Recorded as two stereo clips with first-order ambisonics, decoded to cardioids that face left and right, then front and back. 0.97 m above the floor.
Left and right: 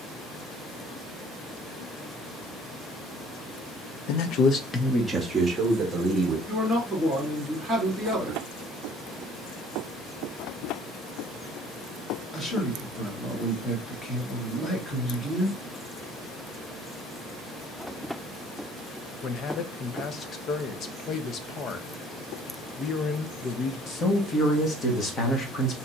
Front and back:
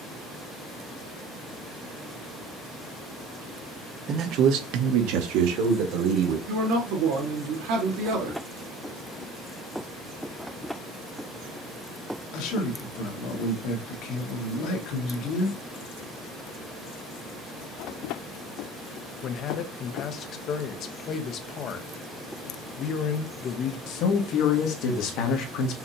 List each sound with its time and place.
4.1 s a man speaking: 120° left, 0.8 m; by 6.4 s 155° right, 2 m
6.5 s a man speaking: 175° right, 2 m
12.3 s a man speaking: 15° left, 1.8 m
19.2 s a man speaking: 40° left, 0.7 m
23.9 s a man speaking: 25° left, 1.5 m